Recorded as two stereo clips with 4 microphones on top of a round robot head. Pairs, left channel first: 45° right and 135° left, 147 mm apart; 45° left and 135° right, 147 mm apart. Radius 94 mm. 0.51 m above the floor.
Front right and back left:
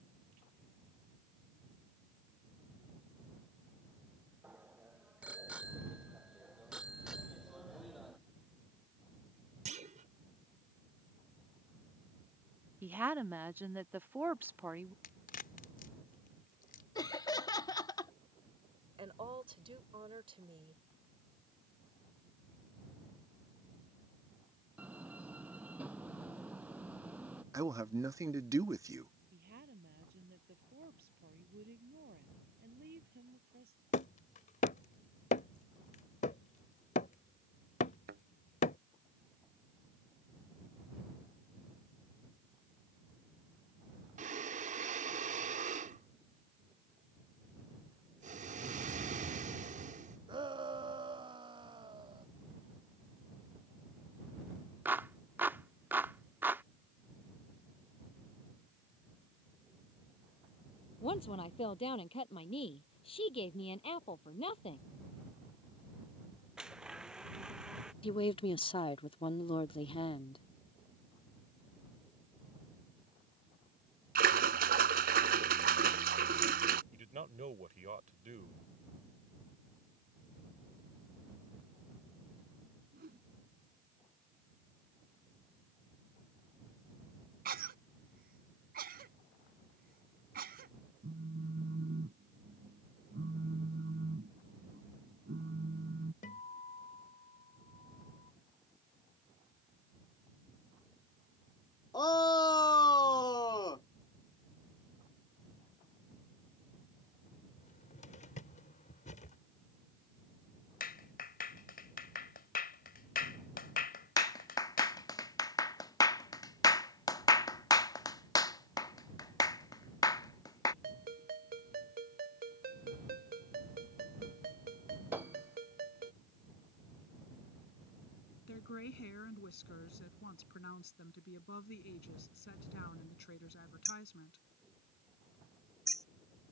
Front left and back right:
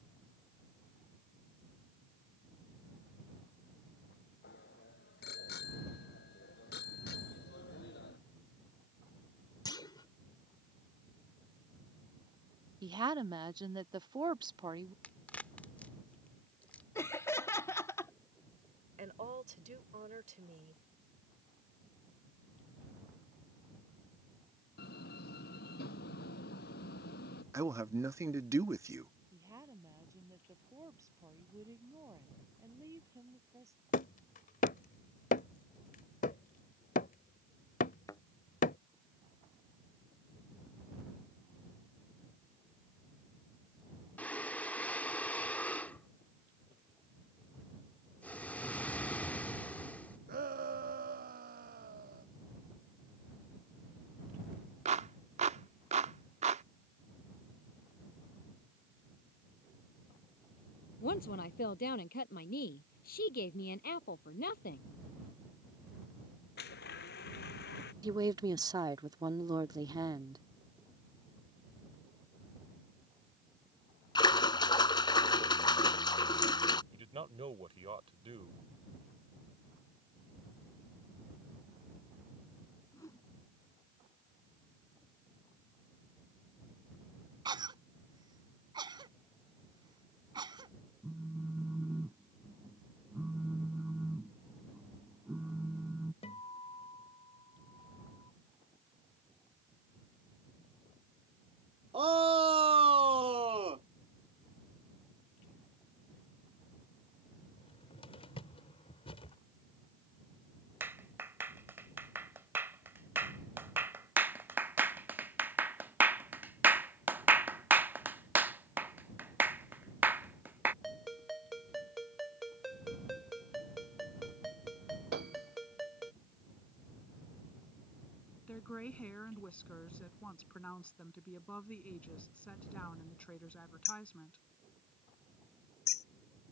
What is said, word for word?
He had imagined that the Forbes party and all to do honor to me. I will have nothing to do with you. He had imagined that the Forbes party would ignore him and leave him with less. Once when I fell down and cut my knee, she gave me an apple for nothing. He waved me aside with one lordly hand. He did not know what he ought to do. Oh! Their gray hair and whiskers at once pronounced them to be above the ages set down in the trader's advertisement.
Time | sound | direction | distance
4.4 | a bicycle bell | 55° left | ?
9.7 | a clunk | 105° left | ?
12.8 | a woman speaking | 160° right | ?
15.0 | a crack | 40° right | ?
16.9 | laughter | 10° right | ?
19.0 | a woman speaking | 170° right | ?
24.8 | a door slam | 55° left | ?
27.5 | a man speaking | 175° left | ?
29.3 | a woman speaking | 150° left | ?
33.9 | hammering | straight ahead | ?
38.1 | a thud | 110° left | ?
44.2 | breathing | 120° left | ?
50.3 | a shout | 165° right | ?
54.9 | a clap | 150° right | ?
61.0 | a woman speaking | 15° left | ?
66.6 | a blender | 50° left | ?
68.0 | a woman speaking | 80° right | ?
74.2 | a splash | 105° left | ?
76.9 | a man speaking | 170° left | ?
82.9 | a whoosh | 110° left | ?
87.5 | a cough | 160° left | ?
91.0 | a phone buzzing | 140° left | ?
96.2 | a guitar | 5° right | ?
101.9 | a shout | 95° right | ?
107.6 | a cupboard door | 10° right | ?
110.8 | a clap | 60° right | ?
114.2 | a clap | 75° right | ?
120.8 | a ringtone | 130° left | ?
125.1 | a piano | 145° right | ?
128.5 | a woman speaking | 40° right | ?
133.8 | hammering | 45° left | ?